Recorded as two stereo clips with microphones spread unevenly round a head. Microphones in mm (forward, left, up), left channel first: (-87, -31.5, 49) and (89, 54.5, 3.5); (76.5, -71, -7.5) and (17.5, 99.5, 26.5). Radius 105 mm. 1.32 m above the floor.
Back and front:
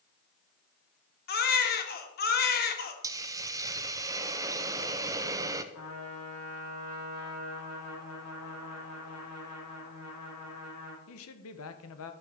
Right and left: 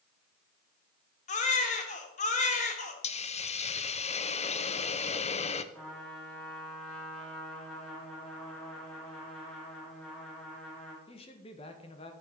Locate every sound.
1.3 s a baby crying: 130° right, 1.4 m
3.0 s a hiss: 35° right, 0.8 m
5.7 s a trumpet: 160° right, 4 m
11.1 s a man speaking: 130° right, 1.4 m